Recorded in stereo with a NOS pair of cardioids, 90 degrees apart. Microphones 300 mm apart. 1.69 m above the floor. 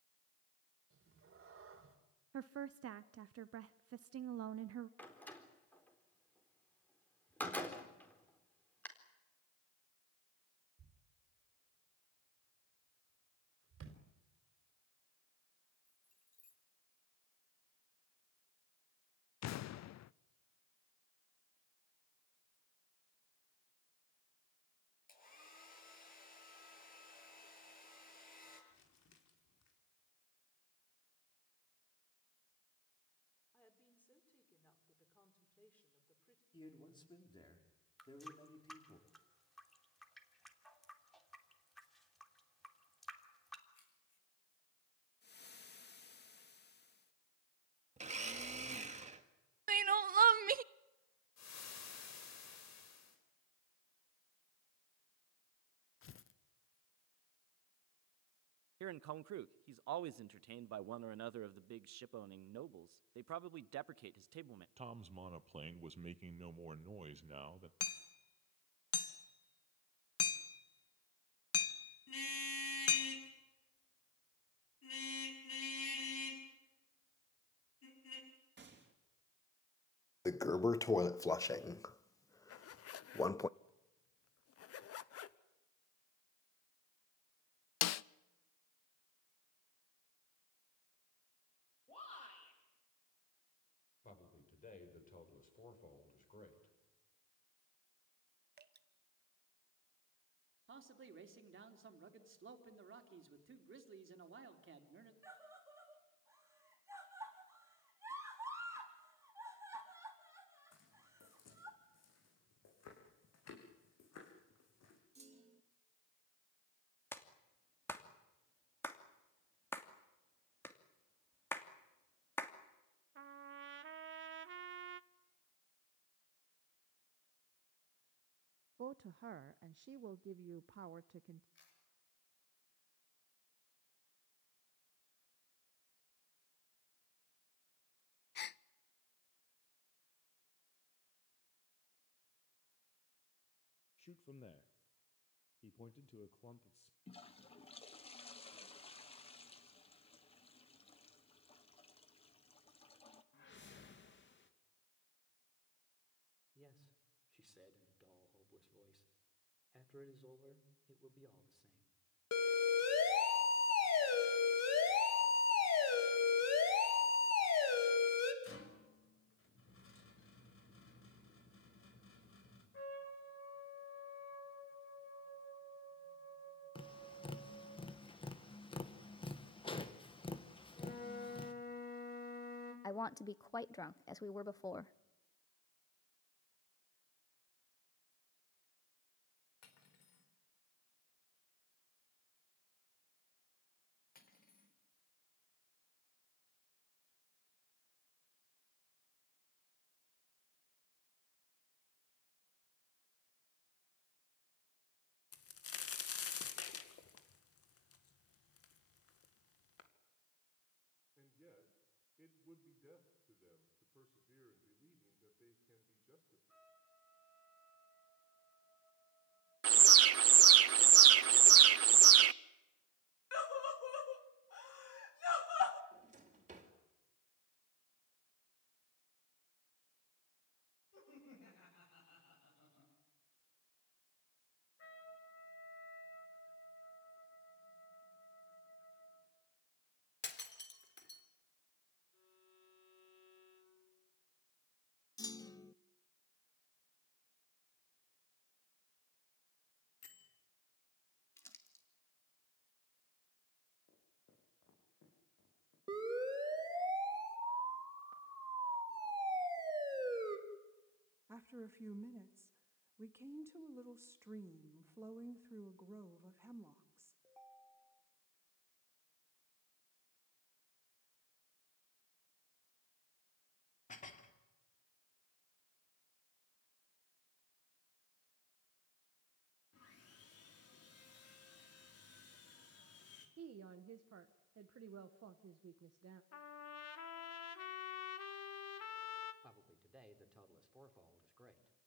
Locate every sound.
0.9 s a cat meowing: 45° right, 3.5 m
2.3 s a woman speaking: 50° right, 0.7 m
5.0 s a door slam: 5° left, 4 m
10.8 s a thud: 50° right, 4 m
13.9 s a thud: 60° left, 4.5 m
15.8 s keys jangling: 30° left, 5.5 m
19.4 s an explosion: 60° left, 0.6 m
25.1 s a hair dryer: 30° left, 8.5 m
28.7 s crumpling: 60° left, 5 m
33.5 s a woman speaking: 5° left, 6.5 m
36.5 s a man speaking: 15° left, 5 m
38.0 s a running tap: straight ahead, 3 m
43.7 s keys jangling: 50° left, 7.5 m
45.2 s frying: 35° left, 2.5 m
48.0 s a blender: 25° right, 2 m
49.7 s crying: 30° right, 0.5 m
51.4 s frying: 65° left, 5 m
56.0 s tearing paper: 45° left, 1.0 m
58.8 s a man speaking: 65° right, 0.7 m
64.8 s a man speaking: 20° right, 1.0 m
67.8 s hammering: 50° left, 1.9 m
72.1 s a car horn: 50° left, 6 m
78.6 s a gunshot: 35° right, 4 m
80.2 s a toilet flushing: 10° left, 0.5 m
82.5 s a zipper: 50° left, 1.0 m
87.8 s a snare drum: 60° left, 0.6 m
91.9 s a shout: 20° left, 7.5 m
94.0 s a man speaking: 25° left, 7.5 m
98.6 s dripping: 35° right, 1.3 m
100.7 s a man speaking: 40° right, 4 m
105.2 s a scream: 10° right, 4.5 m
110.7 s footsteps: 60° left, 6 m
115.2 s a clunk: 20° right, 2.5 m
117.1 s a clap: 10° left, 2.5 m
123.2 s a trumpet: 40° right, 0.9 m
128.8 s a woman speaking: 40° right, 0.5 m
131.6 s a camera shutter: 40° left, 9 m
138.3 s a gasp: 35° left, 0.5 m
144.0 s a man speaking: 20° left, 0.9 m
147.1 s a toilet flushing: 20° left, 1.5 m
153.3 s a whoosh: 35° left, 2.5 m
156.6 s a man speaking: straight ahead, 5.5 m
162.3 s a siren: 60° left, 3 m
168.4 s a rattle: 45° left, 6 m
172.7 s a trumpet: 35° left, 8.5 m
176.8 s tapping: 15° left, 1.8 m
180.8 s a flute: 30° left, 6.5 m
182.8 s a woman speaking: 10° left, 0.9 m
189.6 s cutlery clinking: 65° left, 3.5 m
194.2 s cutlery clinking: 30° left, 4 m
205.3 s a crack: 50° left, 2.5 m
211.2 s a man speaking: 5° right, 5 m
216.5 s a trumpet: straight ahead, 7.5 m
219.6 s an alarm: 50° right, 0.7 m
223.3 s a scream: 55° left, 2.5 m
225.9 s a drawer: 25° right, 4.5 m
230.9 s laughter: 55° left, 8.5 m
234.8 s a trumpet: 50° left, 5 m
240.2 s breaking glass: 35° left, 3.5 m
242.1 s a violin: 50° left, 5 m
245.2 s a clunk: 10° left, 0.7 m
250.0 s a bell: 65° left, 3 m
251.4 s crumpling: 10° left, 3 m
253.9 s footsteps: 65° left, 7 m
255.9 s a siren: 15° right, 4.5 m
261.3 s a woman speaking: 10° right, 2.5 m
267.2 s a ringtone: 5° left, 3.5 m
273.9 s dishes clattering: 25° left, 2.5 m
279.7 s sawing: 50° left, 4.5 m
283.4 s a woman speaking: 55° right, 1.6 m
286.3 s a trumpet: 60° left, 1.9 m
289.4 s a man speaking: 5° right, 4.5 m